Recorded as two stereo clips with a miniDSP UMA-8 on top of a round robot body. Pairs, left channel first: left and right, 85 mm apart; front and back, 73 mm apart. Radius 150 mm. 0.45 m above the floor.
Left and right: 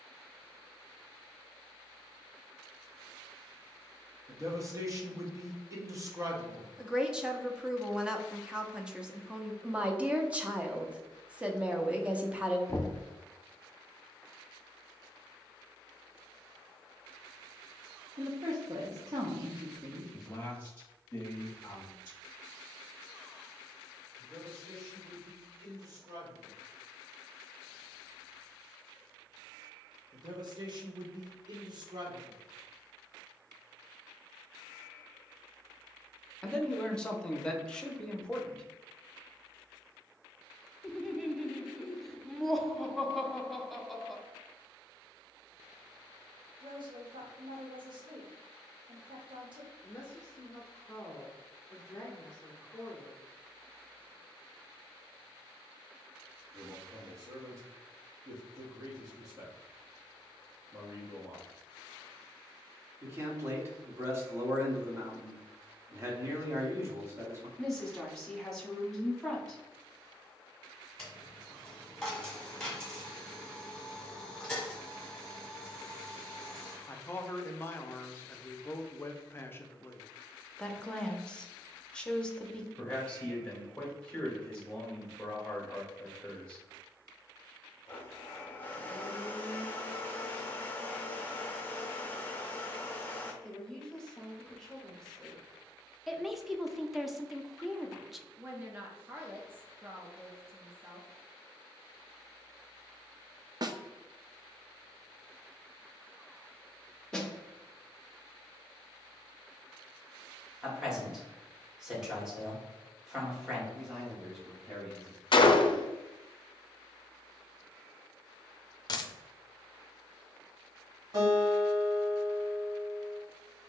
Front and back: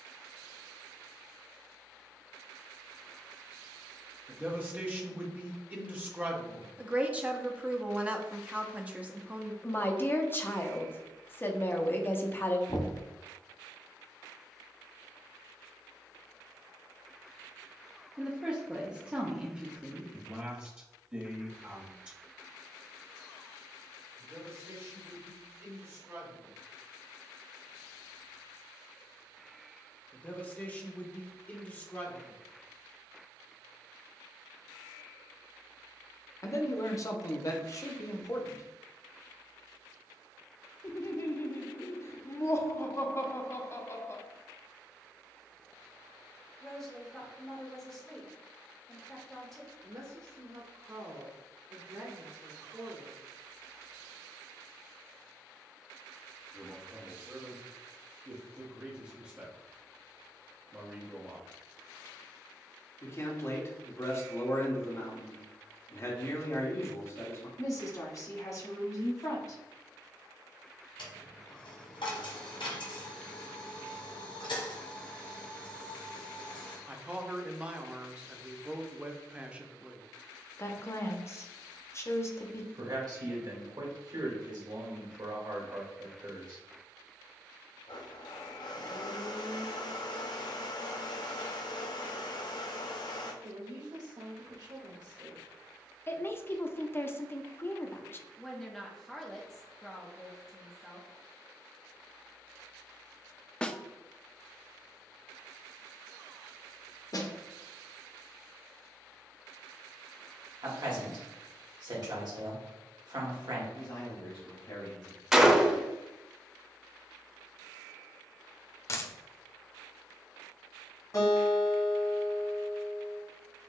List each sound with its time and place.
4.3 s a man speaking: 120° right, 1.4 m
6.8 s a woman speaking: 150° right, 0.8 m
9.6 s a woman speaking: 25° right, 0.9 m
12.7 s knocking: 30° left, 0.9 m
18.2 s a woman speaking: 110° right, 1.0 m
20.1 s a man speaking: 135° left, 1.3 m
24.2 s a man speaking: 130° right, 2 m
30.1 s a man speaking: 70° right, 1.4 m
36.4 s a man speaking: 15° left, 0.9 m
40.8 s laughter: 5° left, 0.8 m
46.6 s a woman speaking: 85° right, 1.8 m
49.8 s a woman speaking: 145° left, 1.7 m
56.5 s a man speaking: 110° right, 1.4 m
63.0 s a man speaking: 40° right, 1.6 m
67.6 s a woman speaking: 5° left, 1.8 m
71.0 s a dropped coin: 5° left, 1.3 m
76.9 s a man speaking: 120° left, 0.8 m
80.6 s a woman speaking: 15° left, 0.9 m
82.8 s a man speaking: 165° left, 1.7 m
87.9 s a blender: 20° left, 0.6 m
93.4 s a woman speaking: 170° left, 1.7 m
96.1 s a woman speaking: 5° right, 0.7 m
98.4 s a woman speaking: 80° right, 1.0 m
103.6 s a snare drum: 75° right, 0.6 m
107.1 s a snare drum: 10° left, 0.8 m
110.6 s a man speaking: 175° right, 1.9 m
113.7 s a man speaking: 5° right, 1.6 m
115.3 s a gunshot: 100° left, 0.6 m
118.9 s a dropped coin: 50° left, 0.5 m
121.1 s a guitar: 40° right, 1.2 m